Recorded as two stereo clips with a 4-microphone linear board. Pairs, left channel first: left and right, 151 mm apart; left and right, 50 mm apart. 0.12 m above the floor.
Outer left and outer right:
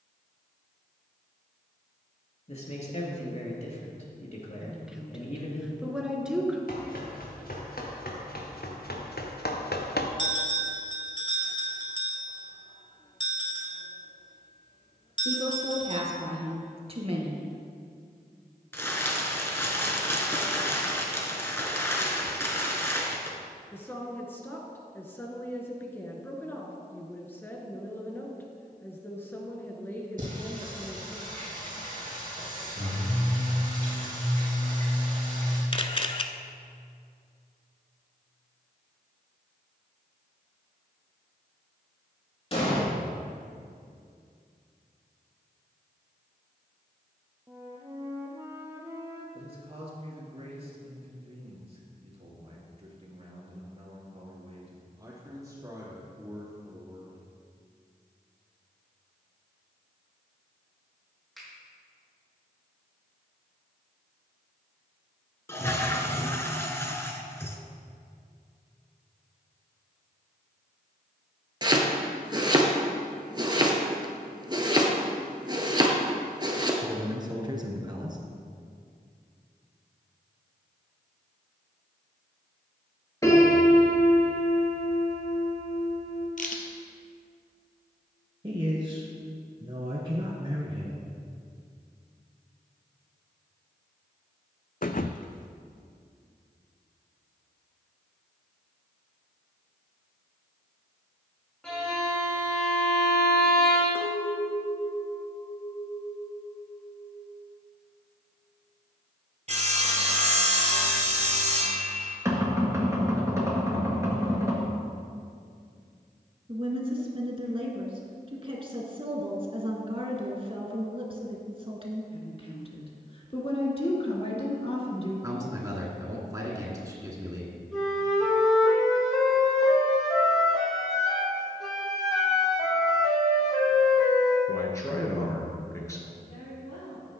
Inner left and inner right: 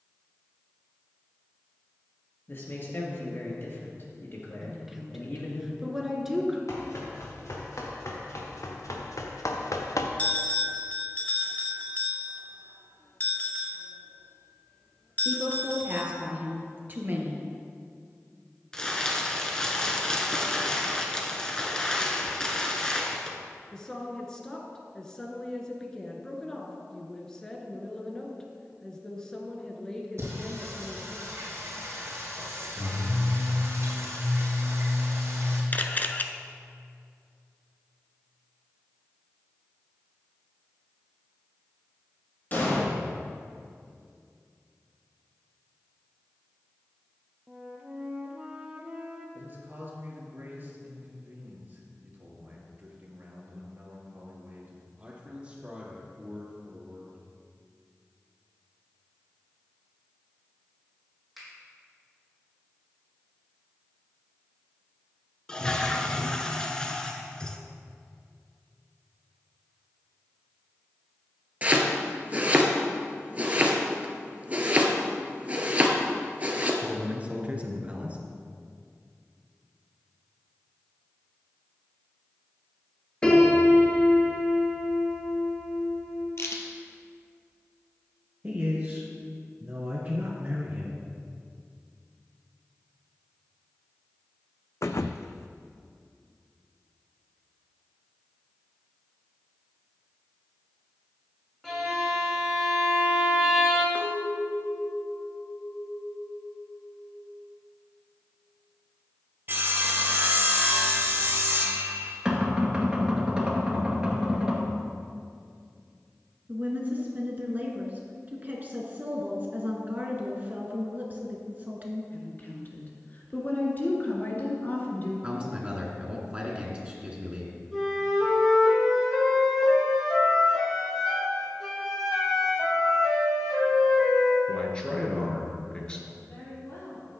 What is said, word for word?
This makes everything very different, he declared, and even But when I do c People still pass by him, too many. The song had stopped as suddenly as it began. Broken off, you would have said, in the middle of a note, as though someone had laid his hand upon his heart. "It has caused me the greatest inconvenience," he told Mike, drifting round in a melancholy weight. I transcribe it word for word. To the Roman soldiers in the palace? "He is. No, I cannot marry him." The women suspended their labours to catch such syllables as unguardedly fell from the lips of the consulting accountant. "But when I do come, I don't often do—" Promise my mother I won't fight again till she gives me leave. Why, try it on her. Ex- Very well.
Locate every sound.
2.5 s a man speaking: 45° left (ahead or behind), 2.5 m
4.6 s a woman speaking: 5° right (ahead or behind), 1.6 m
6.7 s running footsteps: 65° left (ahead or behind), 3.5 m; by 10.1 s 85° left, 1.2 m
10.2 s a bell: 30° left (ahead or behind), 2 m
15.2 s a woman speaking: 40° right (ahead or behind), 1.7 m
18.7 s crumpling: 15° left (ahead or behind), 1.3 m
23.7 s a woman speaking: 15° left (ahead or behind), 1.4 m
30.2 s singing: 55° right (ahead or behind), 3.5 m
35.7 s a camera shutter: 35° left (ahead or behind), 0.6 m
42.5 s an explosion: 35° left (ahead or behind), 3.5 m
47.5 s a flute: 20° right (ahead or behind), 1.2 m
49.4 s a man speaking: 40° right (ahead or behind), 2.5 m
55.0 s a man speaking: 20° right (ahead or behind), 3.5 m
61.4 s a finger snap: centre (ahead or behind), 4 m
65.5 s a toilet flushing: 15° left (ahead or behind), 0.9 m
71.6 s chopping: 30° right (ahead or behind), 1.2 m
76.8 s a man speaking: 25° right (ahead or behind), 1.3 m
83.2 s a piano: 20° left (ahead or behind), 2 m
86.4 s a crack: 55° left (ahead or behind), 1.3 m
88.4 s a man speaking: 30° right (ahead or behind), 1.4 m
94.8 s a thud: 60° left (ahead or behind), 0.6 m
101.6 s a violin: 5° left (ahead or behind), 2 m
104.0 s a clink: 35° left (ahead or behind), 1.2 m
109.5 s sawing: 45° right (ahead or behind), 1.2 m
112.2 s knocking: 20° right (ahead or behind), 2 m
116.5 s a woman speaking: 35° right (ahead or behind), 1.7 m
122.1 s a woman speaking: 40° left (ahead or behind), 2 m
125.2 s a man speaking: 20° right (ahead or behind), 1.8 m
127.7 s a flute: centre (ahead or behind), 2.5 m
134.5 s a man speaking: 20° left (ahead or behind), 1.8 m
136.2 s a woman speaking: 65° left (ahead or behind), 3.5 m